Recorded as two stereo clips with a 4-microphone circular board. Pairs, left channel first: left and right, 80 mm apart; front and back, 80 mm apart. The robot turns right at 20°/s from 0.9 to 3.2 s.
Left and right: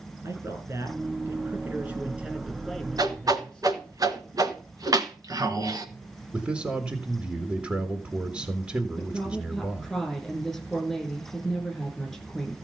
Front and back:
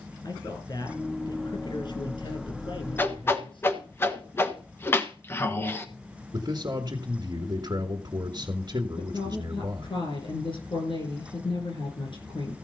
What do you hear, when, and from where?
0.2 s a man speaking: 40° right, 5 m; by 3.7 s 5° left, 5 m
3.0 s a whoosh: 60° right, 1.3 m; by 5.9 s 55° right, 1.3 m
6.3 s a man speaking: 160° right, 1.7 m
9.0 s a woman speaking: straight ahead, 7.5 m